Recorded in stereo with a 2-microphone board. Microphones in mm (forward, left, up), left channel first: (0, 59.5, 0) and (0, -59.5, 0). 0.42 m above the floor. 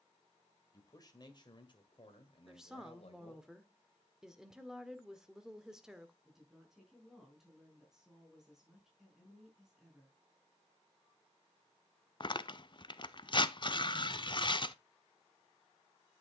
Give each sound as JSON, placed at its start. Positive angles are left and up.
{"t": 0.7, "sound": "a man speaking", "side_deg": 30, "distance_m": 2.0}
{"t": 2.5, "sound": "a woman speaking", "side_deg": -5, "distance_m": 1.3}
{"t": 6.2, "sound": "a woman speaking", "side_deg": -5, "distance_m": 5.0}
{"t": 12.2, "sound": "tearing paper", "side_deg": 40, "distance_m": 0.5}